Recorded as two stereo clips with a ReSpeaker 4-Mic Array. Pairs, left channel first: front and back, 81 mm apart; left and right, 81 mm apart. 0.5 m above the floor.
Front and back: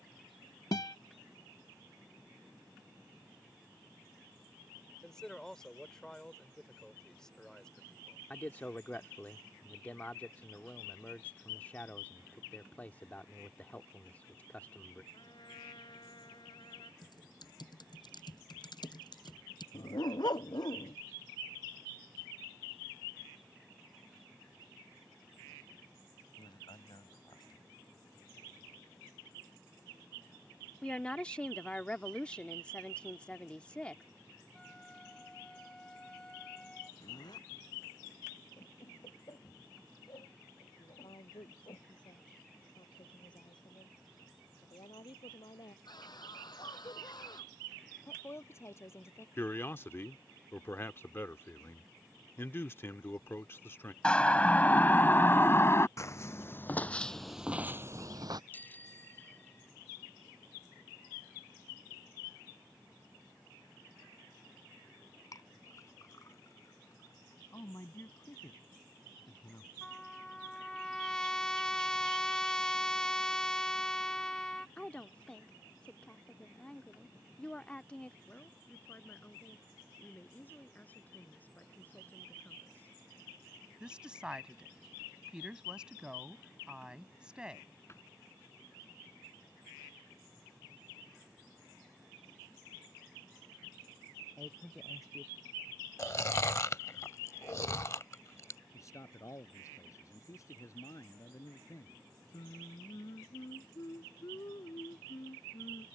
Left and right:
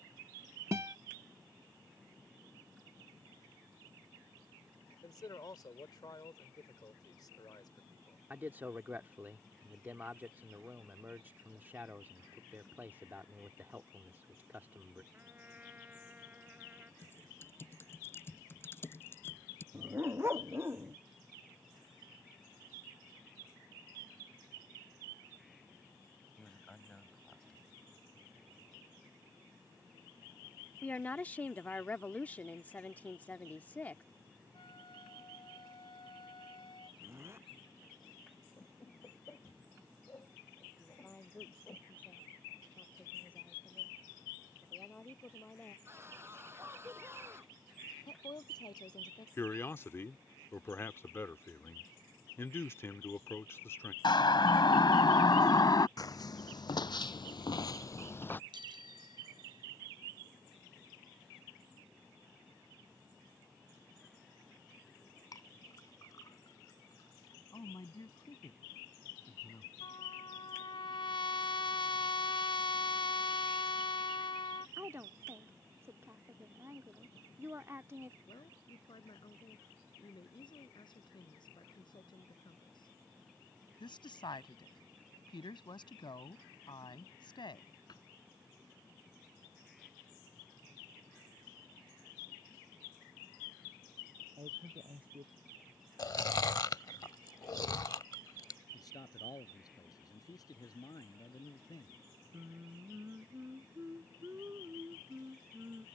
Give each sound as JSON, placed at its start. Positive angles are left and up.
{"t": 0.7, "sound": "a guitar", "azimuth_deg": -40}
{"t": 5.0, "sound": "a man speaking", "azimuth_deg": 80}
{"t": 8.3, "sound": "a man speaking", "azimuth_deg": -50}
{"t": 15.1, "sound": "a trumpet", "azimuth_deg": -20}
{"t": 17.0, "sound": "typing on a keyboard", "azimuth_deg": 30}
{"t": 19.7, "sound": "a dog barking", "azimuth_deg": -30}
{"t": 26.4, "sound": "a man speaking", "azimuth_deg": 10}
{"t": 30.8, "sound": "a woman speaking", "azimuth_deg": 55}
{"t": 34.5, "sound": "a flute", "azimuth_deg": 80}
{"t": 37.0, "sound": "a zipper", "azimuth_deg": -30}
{"t": 38.6, "sound": "laughter", "azimuth_deg": 30}
{"t": 40.8, "sound": "a woman speaking", "azimuth_deg": 20}
{"t": 45.9, "sound": "a scream", "azimuth_deg": -30}
{"t": 48.0, "sound": "a woman speaking", "azimuth_deg": 60}
{"t": 49.4, "sound": "a man speaking", "azimuth_deg": 45}
{"t": 54.0, "sound": "a siren", "azimuth_deg": 80}
{"t": 56.0, "sound": "footsteps", "azimuth_deg": 50}
{"t": 58.5, "sound": "a bicycle bell", "azimuth_deg": -65}
{"t": 65.3, "sound": "a clink", "azimuth_deg": 45}
{"t": 67.5, "sound": "a man speaking", "azimuth_deg": 55}
{"t": 69.8, "sound": "a trumpet", "azimuth_deg": 80}
{"t": 74.8, "sound": "a woman speaking", "azimuth_deg": -65}
{"t": 78.3, "sound": "a woman speaking", "azimuth_deg": 70}
{"t": 83.8, "sound": "a woman speaking", "azimuth_deg": 100}
{"t": 87.9, "sound": "a cupboard door", "azimuth_deg": 55}
{"t": 94.4, "sound": "a man speaking", "azimuth_deg": -90}
{"t": 96.0, "sound": "chewing", "azimuth_deg": 50}
{"t": 98.7, "sound": "a man speaking", "azimuth_deg": 50}
{"t": 102.3, "sound": "singing", "azimuth_deg": -30}